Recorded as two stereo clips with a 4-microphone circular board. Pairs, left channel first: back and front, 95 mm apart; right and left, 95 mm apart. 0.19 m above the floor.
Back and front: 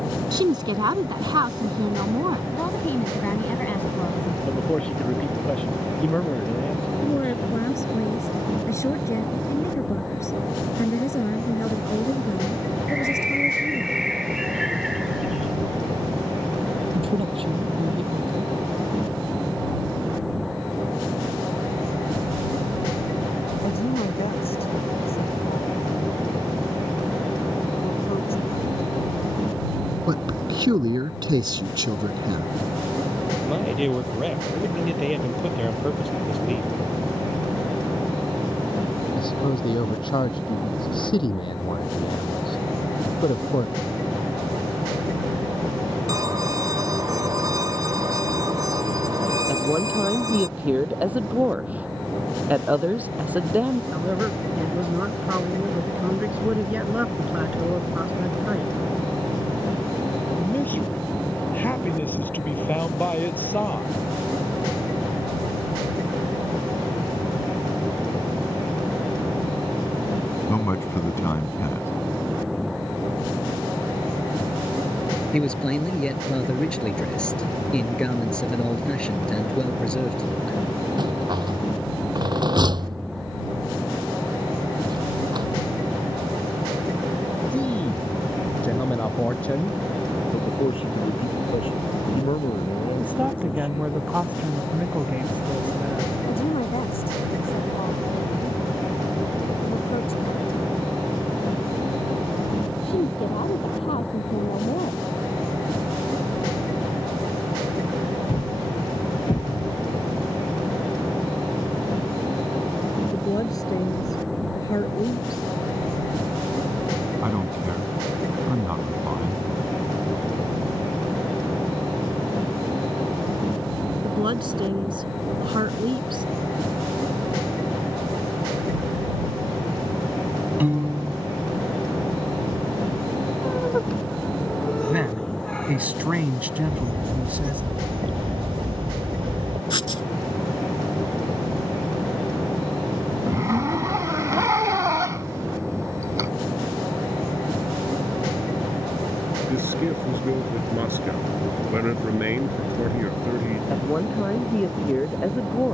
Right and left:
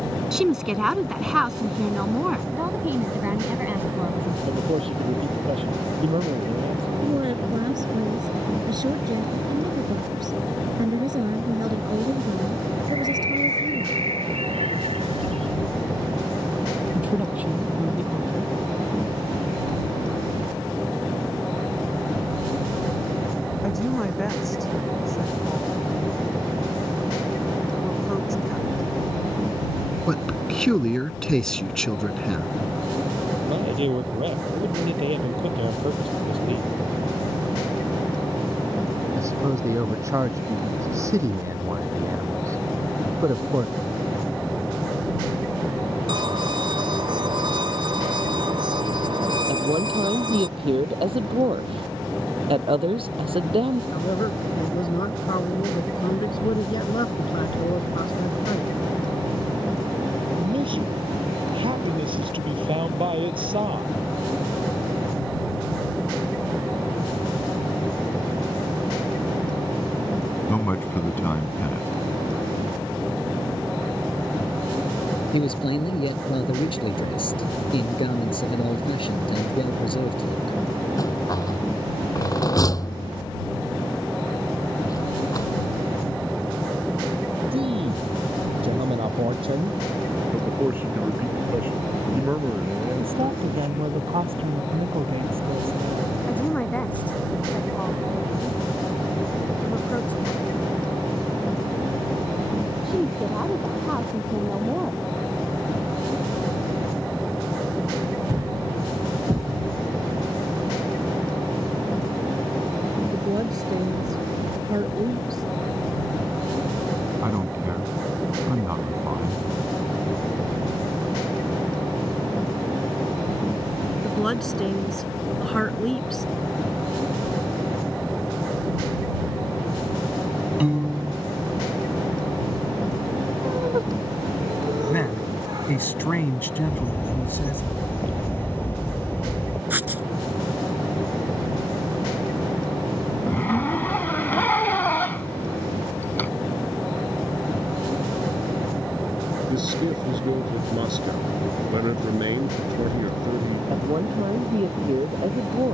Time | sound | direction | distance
0.3 | a woman speaking | 10° left | ?
2.5 | a woman speaking | 135° left | ?
4.4 | a man speaking | 100° left | ?
7.0 | a woman speaking | 125° left | ?
12.9 | a bird | 85° left | ?
16.9 | a man speaking | 15° left | ?
23.6 | a woman speaking | straight behind | ?
30.1 | a man speaking | 10° right | ?
33.4 | a man speaking | 90° left | ?
39.2 | a man speaking | 150° left | ?
46.1 | a violin | 55° left | ?
49.5 | a woman speaking | 75° left | ?
53.9 | a man speaking | 70° right | ?
60.4 | a man speaking | 110° left | ?
70.5 | a man speaking | 140° right | ?
75.3 | a man speaking | 100° right | ?
81.0 | a rattle | 40° right | ?
87.5 | a man speaking | 105° left | ?
90.3 | a man speaking | 160° left | ?
93.0 | a woman speaking | 75° left | ?
96.3 | a woman speaking | 165° right | ?
102.8 | a woman speaking | straight behind | ?
108.3 | a thud | 145° left | ?
113.1 | a woman speaking | 135° left | ?
117.2 | a man speaking | 55° left | ?
124.0 | a woman speaking | 5° right | ?
130.6 | a piano | 40° left | ?
133.4 | laughter | 105° left | ?
134.9 | a man speaking | 50° right | ?
136.6 | a bird | 25° right | ?
139.7 | writing | 160° left | ?
143.3 | a zipper | 35° right | ?
149.5 | a man speaking | 65° left | ?
153.7 | a woman speaking | 100° left | ?